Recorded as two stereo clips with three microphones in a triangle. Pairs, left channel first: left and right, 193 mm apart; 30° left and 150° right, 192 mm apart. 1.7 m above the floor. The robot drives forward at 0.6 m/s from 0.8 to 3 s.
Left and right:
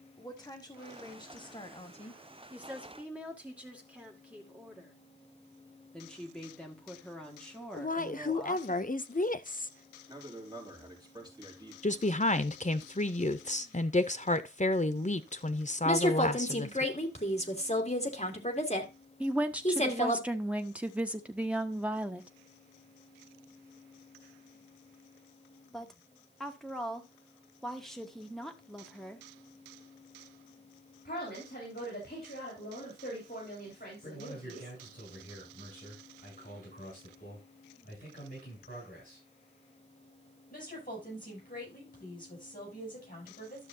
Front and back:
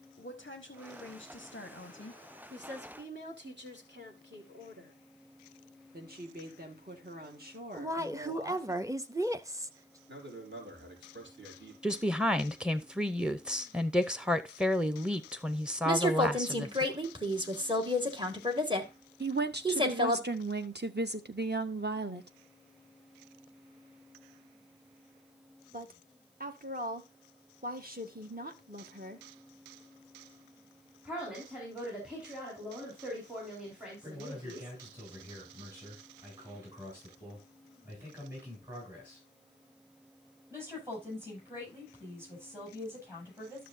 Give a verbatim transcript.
What time shall we arrange to start, Auntie? He says female teachers can't keep order. Then she bade them put her on shore. Why, whoever off. is this? Now that another had expressed the idea. Just behind came three youths, and Dick's heart fairly leaped when he saw Mister the last Fulton of the seemed greatly pleased with Sylvia's account of her visit. He went he to the Philip... western wing to visit the young Violet. But, after all, why should he not love her? Parliament, having voted a patriotic loan of thirty-four million francs in one of your candidates over here, Mercer. I called across the pool. I think I'm making progress. Mister Fulton seemed greatly pleased with Sylvia's account of her visit.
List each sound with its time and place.
0.2 s a woman speaking: 20° left, 1.6 m; by 2.2 s 45° left, 0.9 m
2.5 s a woman speaking: 170° right, 1.8 m; by 4.9 s 175° right, 2 m
5.9 s a woman speaking: 175° left, 1.7 m
7.7 s a woman speaking: 140° left, 0.5 m
10.1 s a man speaking: 160° right, 4 m
11.8 s a woman speaking: 125° left, 0.5 m
15.8 s a woman speaking: 145° left, 1.7 m
19.2 s a woman speaking: 175° right, 0.9 m
25.7 s a woman speaking: straight behind, 1.2 m
31.1 s a woman speaking: 125° left, 3.5 m
34.0 s a man speaking: 135° left, 8.5 m
40.5 s a woman speaking: 135° left, 8 m